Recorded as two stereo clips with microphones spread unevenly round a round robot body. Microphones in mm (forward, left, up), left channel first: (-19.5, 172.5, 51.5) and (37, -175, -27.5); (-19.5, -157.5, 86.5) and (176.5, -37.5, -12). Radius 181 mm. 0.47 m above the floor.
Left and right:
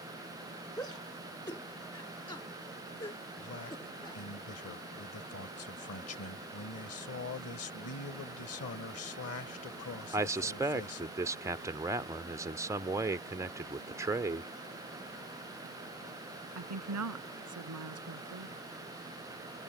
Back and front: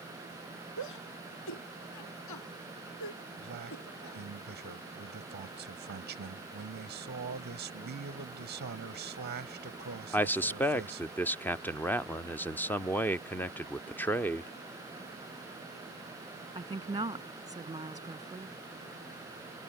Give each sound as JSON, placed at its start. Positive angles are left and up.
{"t": 0.8, "sound": "a shout", "azimuth_deg": 180}
{"t": 3.4, "sound": "a man speaking", "azimuth_deg": 45}
{"t": 10.1, "sound": "a man speaking", "azimuth_deg": -30}
{"t": 16.6, "sound": "a woman speaking", "azimuth_deg": -35}